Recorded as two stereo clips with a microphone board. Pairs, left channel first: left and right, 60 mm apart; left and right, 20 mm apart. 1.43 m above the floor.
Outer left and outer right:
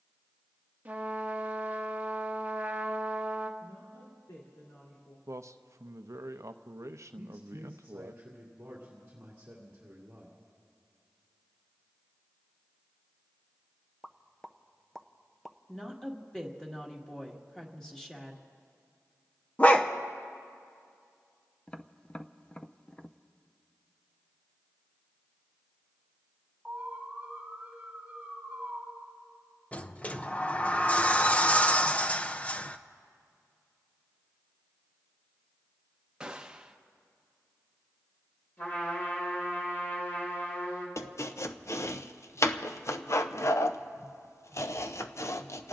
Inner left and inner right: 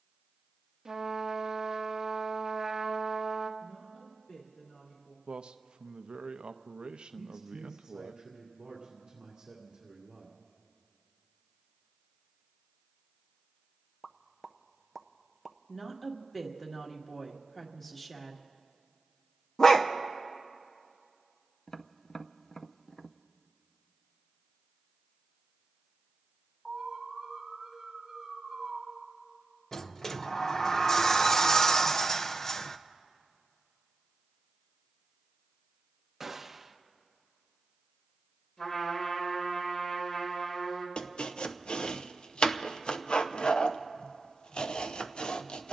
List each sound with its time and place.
0.8 s a trumpet: 25° right (ahead or behind), 0.9 m
3.6 s a woman speaking: 85° left, 3 m
5.3 s a man speaking: 55° right (ahead or behind), 0.6 m
7.2 s a man speaking: 30° right (ahead or behind), 2.5 m
14.0 s a pop: 5° left (ahead or behind), 0.6 m
15.7 s a woman speaking: 10° left (ahead or behind), 1.9 m
19.6 s a dog barking: 25° left (ahead or behind), 0.8 m
21.7 s tapping: 20° left (ahead or behind), 0.5 m
26.6 s an alarm: 15° right (ahead or behind), 6 m
29.7 s a sliding door: 25° left (ahead or behind), 0.5 m
36.2 s a gunshot: 15° right (ahead or behind), 0.8 m
38.6 s a trumpet: 40° left (ahead or behind), 4.5 m
41.0 s chopping: 55° left (ahead or behind), 0.6 m